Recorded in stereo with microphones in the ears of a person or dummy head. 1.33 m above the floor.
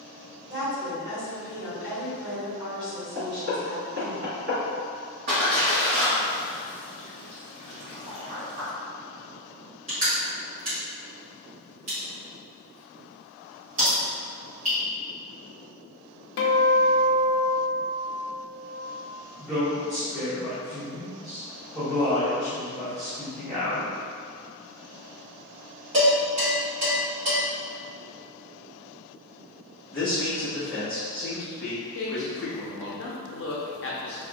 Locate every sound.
0.5 s a woman speaking: 15° right (ahead or behind), 1.5 m
3.1 s knocking: 50° right (ahead or behind), 1.7 m
5.3 s a splash: 35° right (ahead or behind), 1.2 m
9.9 s crushing: 30° right (ahead or behind), 1.2 m
16.4 s a guitar: 70° left (ahead or behind), 0.5 m
19.4 s a woman speaking: 5° left (ahead or behind), 0.8 m
25.9 s dishes clattering: 30° right (ahead or behind), 1.5 m
29.9 s a man speaking: 10° left (ahead or behind), 1.2 m
31.9 s a man speaking: 60° left (ahead or behind), 0.7 m